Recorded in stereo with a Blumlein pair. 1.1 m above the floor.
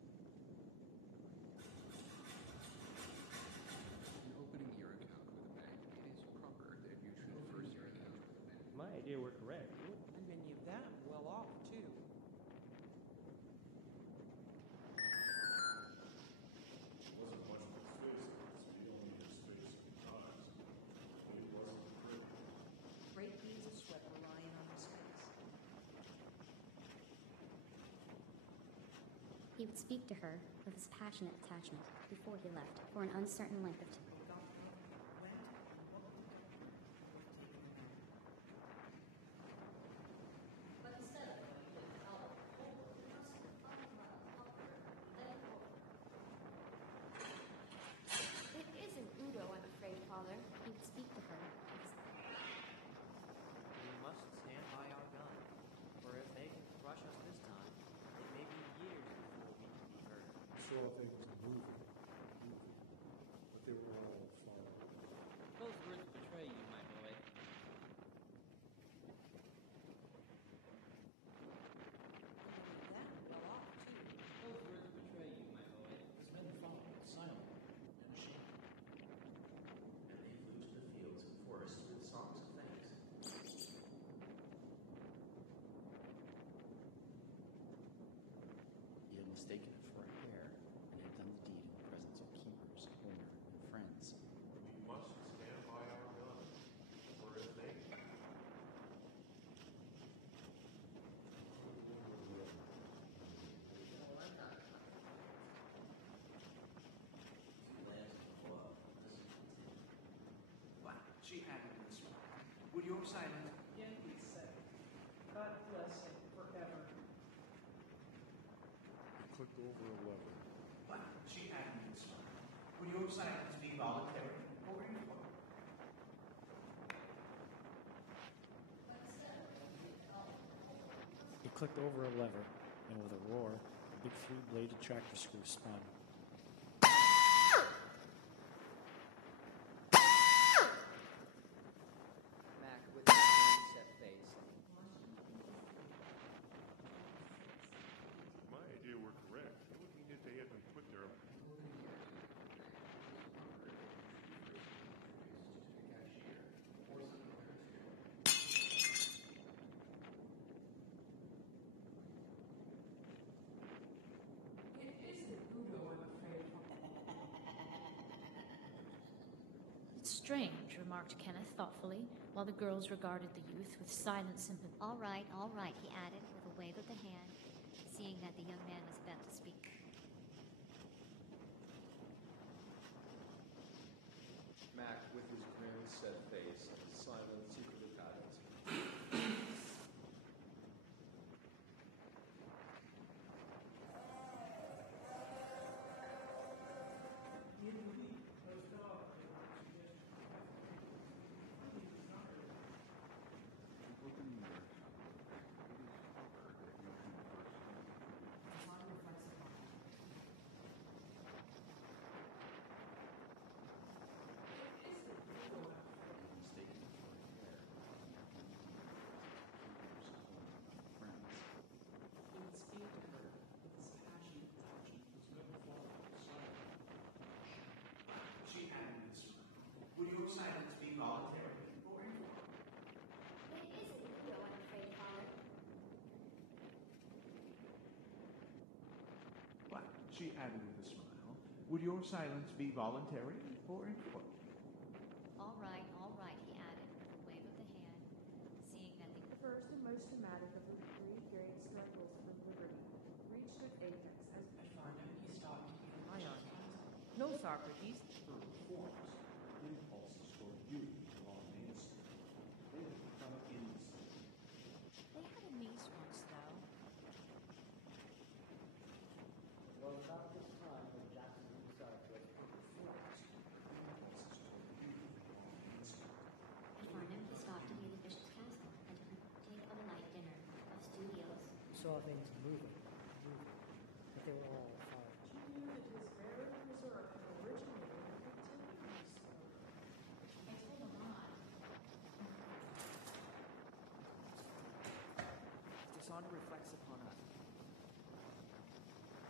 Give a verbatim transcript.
In opening your account with a bank, it is proper that you should first engage with the bank. My idea were correct. I mean, you're that well off, too. It wasn't much of a space, we don't need a space sometimes. But it wasn't pretty. Great beans of sweat were lying on his face. He would speak to her of his passionate attachment before he left for an uncertain length of time. But instead of going to the Albert over the house and five miles upward, then over. It isn't Udo, I'm afraid, Father. He would speak to her. We must stand by our gun, for if they can crush us this time, it may be years before we can be heard. I saw things moving, moving, but they were all far. Those words betray you, my boy. That well off, too. Those words betray you, my boy. His men followed, silent and ashamed. And they flew to the fields and forests with songs of thanks. He had mistaken it for a hare, and had done the deed in the presence of keepers, owner, and friends. We must stand by our gun, for if they Wow, she hadn't been smart. Would your silence again be said? God bless him forever. Clicked over a lever. Wow, she hadn't been smart. Would your silence be voluntary or informal? He clicked over a lever, and with a roar, a big three-bladed tractor screw spun. Mac, with a set face. My idea were correct. It would mean if they had been put there. It isn't Udo, I'm afraid. It's strange, remarked Kenneth thoughtfully, while the girls regarded the youth with silent sympathy. All right, all right, he added with a wave of the hand, seeing that the young man was about to speak. Mac, with his grim, set face, and silent, secretive habits. She hadn't been smart. Would your silence be voluntary or informal? It isn't Udo, I'm afraid, Father. Well, she added with a smile. Would your silence be voluntary or informal? All right, all right, he added with a wave of the hand, seeing that the first and most dramatic of the three great struggles for liberty reached its apex as Farnham he stopped Ion. No, Socrates. For reforms, impulses toward youth along Main Street. They have become insane. They had a niece once, though. Well, about this time when Jackson himself was for reforms, impulses toward youth along Main Street. At Farnham, he stopped to view the bishop's castle and to partake of a light dinner of studios. We saw things moving, moving, but they were all far. She knew that his very reserve had originated in activities. I told him not. Dishonor reflects upon us.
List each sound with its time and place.
1.6 s sawing: 45° right, 7 m
4.2 s a man speaking: 45° right, 1.1 m
7.2 s a man speaking: 15° left, 5.5 m
8.7 s a man speaking: 15° right, 0.5 m
10.1 s a woman speaking: 45° right, 1.0 m
15.0 s an alarm: 65° left, 0.7 m
17.1 s a man speaking: 70° right, 1.8 m
23.1 s a woman speaking: 50° left, 1.5 m
29.6 s a woman speaking: 35° right, 0.7 m
34.1 s a man speaking: 65° left, 1.5 m
40.8 s a man speaking: 45° right, 4.5 m
47.1 s tearing paper: 45° right, 7 m
48.5 s a woman speaking: 10° right, 1.4 m
50.6 s a woman speaking: 25° left, 1.2 m
52.0 s a cat meowing: 65° right, 2 m
53.8 s a man speaking: 40° left, 1.0 m
60.5 s a man speaking: 70° right, 0.9 m
65.6 s a man speaking: 5° right, 0.9 m
72.4 s a woman speaking: 65° left, 0.9 m
74.4 s a man speaking: 10° left, 1.8 m
76.2 s a man speaking: 60° right, 1.5 m
80.1 s a man speaking: 45° right, 4 m
83.2 s a squeak: 55° left, 1.1 m
89.1 s a man speaking: 55° left, 0.8 m
94.6 s a man speaking: 5° right, 4.5 m
97.9 s a gunshot: 45° right, 6 m
101.4 s a man speaking: 40° right, 7 m
103.8 s a woman speaking: 55° left, 2 m
107.5 s a man speaking: 65° right, 2.5 m
110.8 s a man speaking: 30° left, 2.5 m
113.6 s a woman speaking: 5° left, 3 m
119.2 s a man speaking: 45° left, 0.7 m
120.9 s a man speaking: 45° right, 7 m
126.9 s a clap: 5° left, 0.7 m
128.9 s a man speaking: 70° left, 3 m
131.4 s a man speaking: 45° left, 0.5 m
136.8 s a drill: 45° left, 0.5 m
142.6 s a man speaking: 45° right, 0.9 m
144.6 s a woman speaking: 55° right, 6 m
148.4 s a man speaking: 45° right, 1.0 m
151.3 s a man speaking: 45° right, 6.5 m
158.2 s dishes clattering: 50° left, 0.6 m
164.7 s a woman speaking: 55° right, 6 m
166.7 s laughter: 60° right, 1.9 m
170.0 s a woman speaking: 30° right, 0.6 m
174.8 s a woman speaking: 5° left, 0.5 m
179.6 s a finger snap: 35° right, 2.5 m
184.7 s a man speaking: 55° right, 1.6 m
188.7 s throat clearing: 25° right, 0.8 m
193.9 s a blender: straight ahead, 6 m
197.5 s a man speaking: 55° left, 2.0 m
203.9 s a man speaking: 15° left, 1.2 m
208.4 s a man speaking: 45° right, 7 m
214.5 s a woman speaking: 40° right, 7 m
216.2 s a man speaking: 30° right, 2.5 m
222.3 s a woman speaking: 35° right, 3.5 m
225.1 s a man speaking: 30° left, 3 m
228.1 s a man speaking: 65° right, 4 m
233.5 s a woman speaking: 20° right, 5 m
239.7 s a man speaking: 5° left, 0.8 m
245.4 s a woman speaking: 15° left, 1.5 m
249.3 s a woman speaking: 65° right, 0.5 m
254.6 s a woman speaking: 45° right, 7 m
256.1 s a man speaking: 45° right, 1.0 m
258.3 s a man speaking: 10° right, 1.9 m
265.1 s a woman speaking: 30° left, 0.5 m
269.7 s a man speaking: 20° left, 2 m
272.4 s a man speaking: 65° right, 1.8 m
276.8 s a woman speaking: 10° right, 2.5 m
281.7 s a man speaking: 60° left, 0.8 m
285.2 s a woman speaking: 5° left, 4.5 m
290.5 s a woman speaking: 30° right, 6.5 m
292.6 s a drawer: 55° right, 1.6 m
295.8 s a man speaking: 20° left, 1.4 m